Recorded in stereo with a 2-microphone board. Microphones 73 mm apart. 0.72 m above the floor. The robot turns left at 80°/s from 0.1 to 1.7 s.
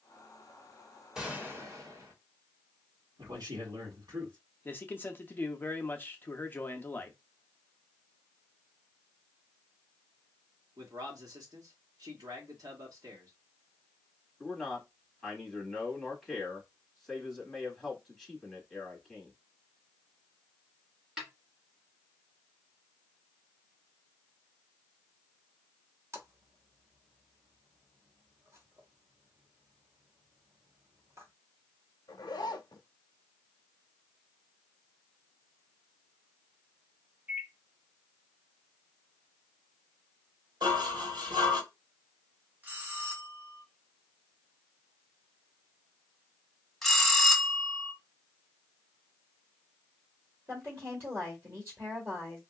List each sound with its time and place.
1.1 s a gunshot: 10° right, 1.2 m; by 2.1 s 55° right, 1.2 m
3.2 s a man speaking: 65° right (ahead or behind), 1.8 m
4.7 s a man speaking: 25° left (ahead or behind), 0.7 m
10.8 s a man speaking: 55° right (ahead or behind), 1.5 m
14.4 s a man speaking: centre (ahead or behind), 1.4 m
21.2 s a snare drum: 10° right (ahead or behind), 1.8 m
26.1 s a splash: 40° right (ahead or behind), 1.0 m
32.1 s a zipper: 70° left (ahead or behind), 0.6 m
37.3 s a microwave: 20° right (ahead or behind), 1.0 m
40.6 s dishes clattering: 85° right, 1.7 m
42.6 s a bell: 25° right (ahead or behind), 1.0 m
46.8 s a bell: centre (ahead or behind), 1.0 m
50.5 s a woman speaking: 35° right (ahead or behind), 1.5 m